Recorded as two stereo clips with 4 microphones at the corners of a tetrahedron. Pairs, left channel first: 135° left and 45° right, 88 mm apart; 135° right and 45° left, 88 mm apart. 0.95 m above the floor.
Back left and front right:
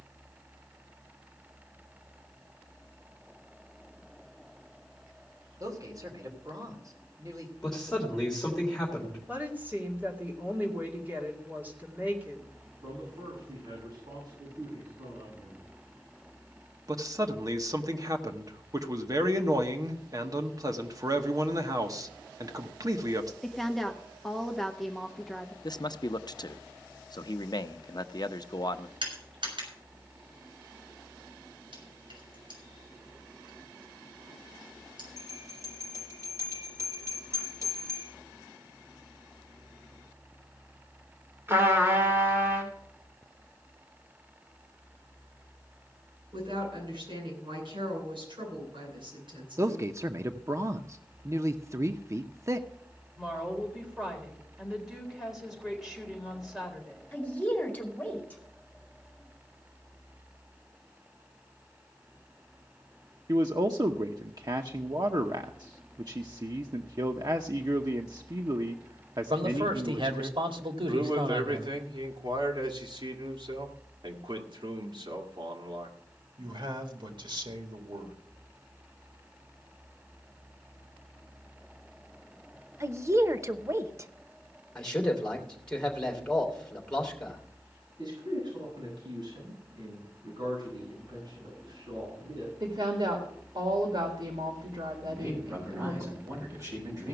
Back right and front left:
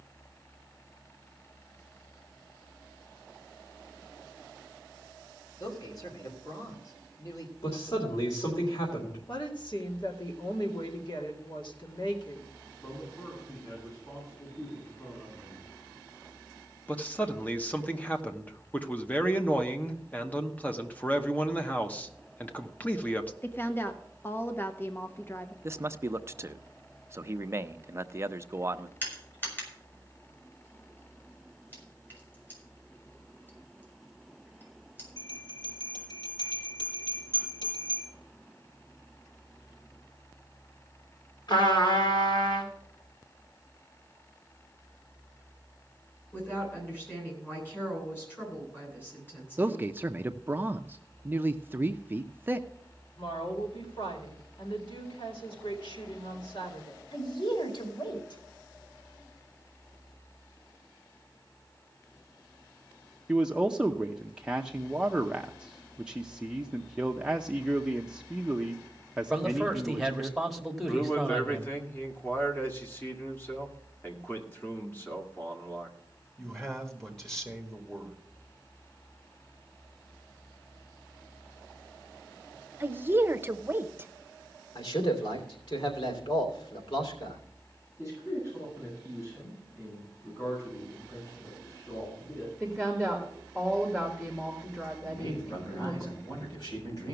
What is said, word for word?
Those gates are made of bronze. Nearly But suddenly something happened. But it seemed that the only way to get it was to make it. From the first, he had responsibility for them. But suddenly something happened, which was very annoying and unpleasant for everyone in the house, and completely upset. They found out all about the Amalfi Drive. This must be looked to, so he remained and let the others go on with it. Without understanding why Carol was troubled by this intensity. Those gates are made of bronze, nearly three feet thick. Tomorrow will be Friday, and the Duke has his great shooting on Saturday. A year to wait. He was also great in catching water rats, which he seized and killed as eagerly and speedily as From the first, he had responsible duties thrown on everything. He inquired as he seated himself, and Quint threw himself on Lark. You have but to say the word. A year to wait. I should have liked to have left off Laploshka. His critics often accuse him, in regard to the invention of the shawl. They found out all about the Amalfi Drive that evening. Rubbed her eyes and wondered if she'd been dreaming.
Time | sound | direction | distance
5.6 | a man speaking | 90° right | 2.5 m
7.6 | a man speaking | 140° right | 2.5 m
9.3 | a woman speaking | 115° right | 2.5 m
12.8 | a man speaking | 80° right | 9.5 m
16.9 | a man speaking | 65° right | 1.0 m
23.4 | a woman speaking | 140° right | 0.8 m
25.6 | a man speaking | 100° left | 0.6 m
29.0 | crushing | 70° right | 6.5 m
35.2 | a bell | 100° right | 6 m
41.5 | a trumpet | 110° right | 2.0 m
46.3 | a woman speaking | 70° right | 9.5 m
49.6 | a man speaking | 10° right | 0.5 m
53.2 | a woman speaking | 130° right | 4 m
57.1 | a woman speaking | 155° right | 2.5 m
63.3 | a man speaking | 35° right | 0.7 m
69.3 | a man speaking | 45° right | 1.6 m
70.9 | a man speaking | 70° right | 1.9 m
76.4 | a man speaking | 50° right | 1.9 m
82.8 | a woman speaking | 10° right | 0.8 m
84.8 | a man speaking | 145° right | 3 m
88.0 | a man speaking | 85° right | 8 m
92.6 | a woman speaking | 50° right | 1.8 m
95.1 | a man speaking | 95° right | 5.5 m